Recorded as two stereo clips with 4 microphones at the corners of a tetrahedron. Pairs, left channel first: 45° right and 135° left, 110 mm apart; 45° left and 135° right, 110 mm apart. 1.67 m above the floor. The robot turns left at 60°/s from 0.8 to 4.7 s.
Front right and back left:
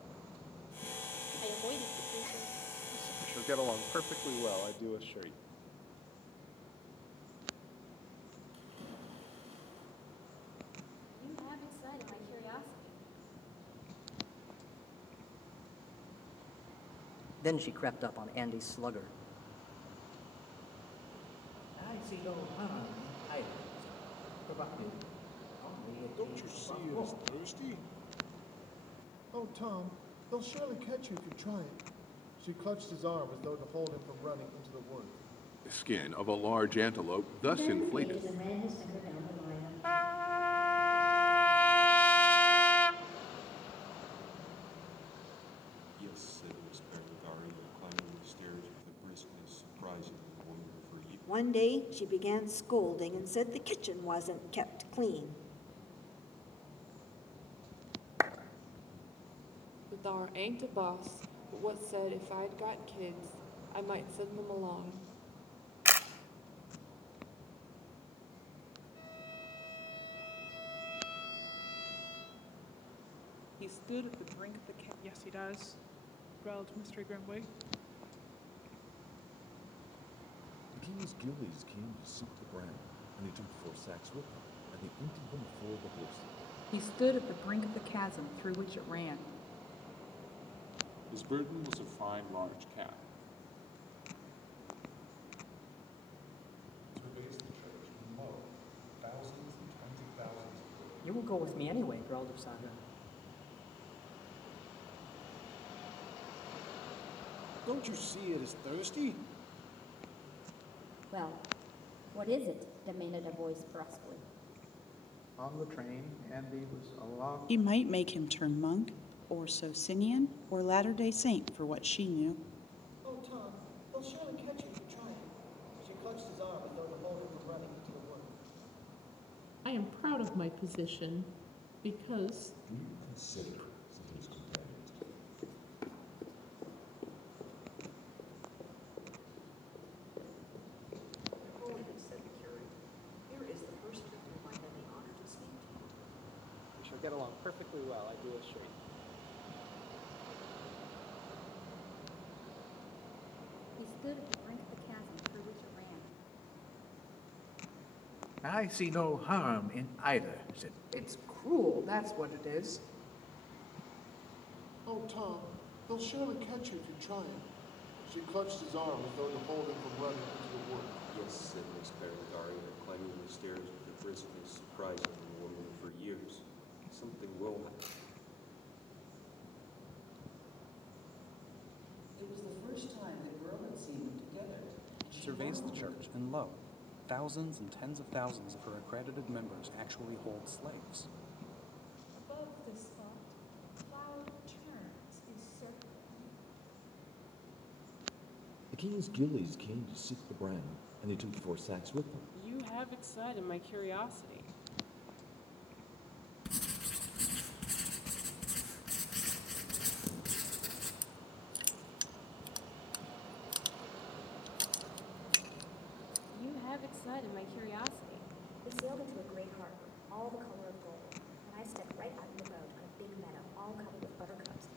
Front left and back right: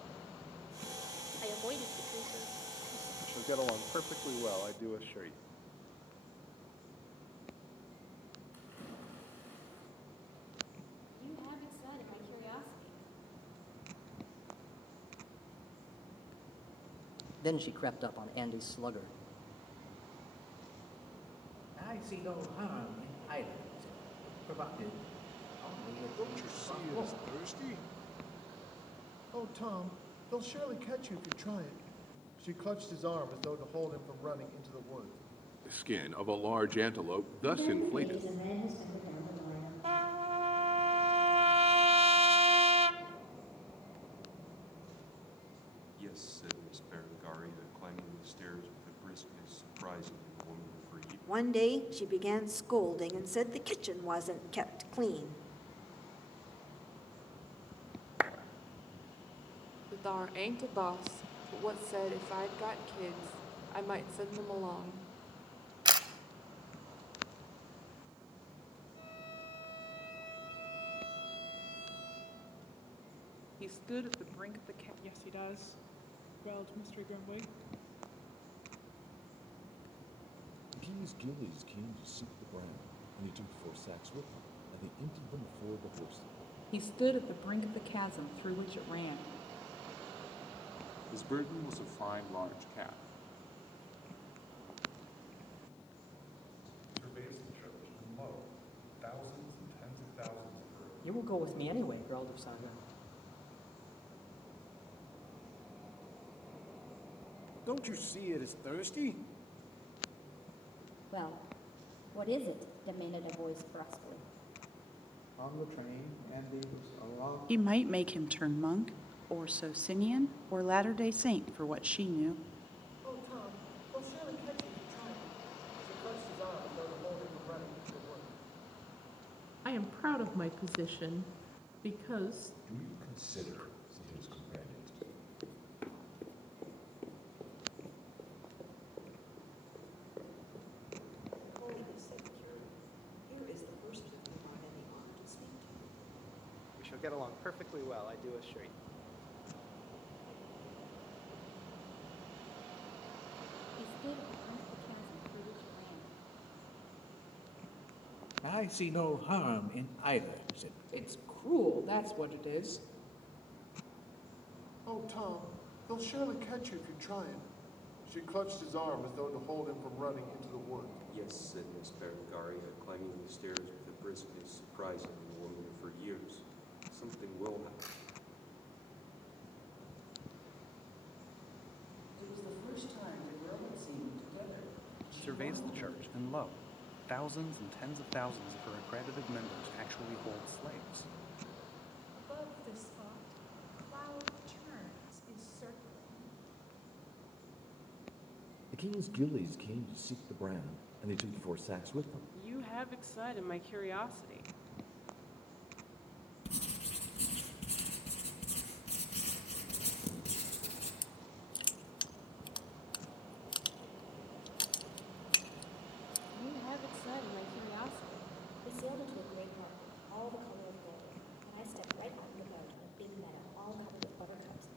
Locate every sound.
1.4 s a woman speaking: 25° right, 0.9 m; by 3.1 s 130° right, 0.9 m
3.2 s a man speaking: 65° left, 0.6 m; by 5.4 s 25° right, 0.6 m
8.5 s a splash: 115° left, 8 m
11.1 s a woman speaking: straight ahead, 4.5 m
17.4 s a man speaking: 15° left, 0.8 m
21.8 s a man speaking: 45° right, 2.5 m
26.2 s a man speaking: 50° right, 0.9 m
29.3 s a man speaking: 140° left, 1.3 m
35.6 s a man speaking: 95° right, 0.5 m
37.4 s a woman speaking: 35° left, 5 m
39.8 s a trumpet: 120° right, 0.6 m
46.0 s a man speaking: 145° left, 1.6 m
51.3 s a woman speaking: 50° right, 1.0 m
58.2 s a clap: 160° left, 0.7 m
59.9 s a woman speaking: 140° left, 1.0 m
65.8 s a camera shutter: 165° right, 0.7 m
69.0 s a violin: straight ahead, 6 m
73.6 s a woman speaking: 35° right, 1.0 m
75.0 s a woman speaking: 45° left, 1.6 m
80.7 s a man speaking: 170° right, 0.5 m
86.7 s a woman speaking: 5° left, 1.4 m
91.1 s a man speaking: 110° left, 1.5 m
97.0 s a man speaking: 120° left, 7 m
101.0 s a man speaking: straight ahead, 2 m
107.7 s a man speaking: 115° left, 0.9 m
111.1 s a woman speaking: 90° left, 1.3 m
115.4 s a man speaking: 35° left, 1.7 m
117.5 s a woman speaking: 55° right, 0.6 m
123.0 s a man speaking: 115° left, 7 m
129.7 s a woman speaking: 150° left, 1.6 m
132.7 s a man speaking: 55° right, 7.5 m
135.0 s running footsteps: 5° right, 1.7 m; by 142.3 s 30° right, 6.5 m
141.4 s a woman speaking: 55° left, 6 m
146.8 s a man speaking: 135° left, 0.8 m
153.8 s a woman speaking: 5° left, 2.5 m
158.4 s a man speaking: 35° left, 1.1 m
160.9 s a woman speaking: 75° left, 1.7 m
164.9 s a man speaking: 115° left, 2.5 m
171.1 s a man speaking: 20° right, 2.5 m
177.8 s a camera shutter: 105° left, 8.5 m
182.2 s a woman speaking: 90° left, 8.5 m
185.2 s a man speaking: 115° left, 0.7 m
192.2 s a woman speaking: 45° right, 2.5 m
198.7 s a man speaking: 155° left, 0.8 m
202.3 s a woman speaking: 35° right, 1.0 m
206.4 s writing: 45° left, 4.5 m
211.0 s crushing: 90° left, 0.5 m
216.3 s a woman speaking: straight ahead, 1.8 m
218.7 s a woman speaking: 70° left, 4.5 m